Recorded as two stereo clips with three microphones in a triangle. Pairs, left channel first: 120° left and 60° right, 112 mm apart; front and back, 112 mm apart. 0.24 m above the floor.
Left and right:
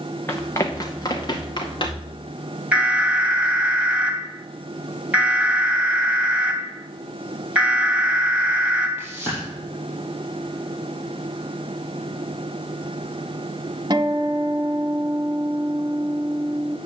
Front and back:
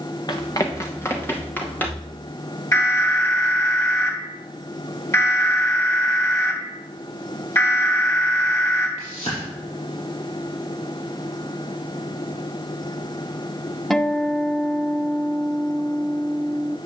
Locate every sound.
0.3 s running footsteps: 50° left, 1.6 m; by 2.1 s 75° left, 4 m
2.7 s an alarm: straight ahead, 2 m
9.0 s a whoosh: 10° left, 5 m
13.9 s a guitar: 85° right, 0.7 m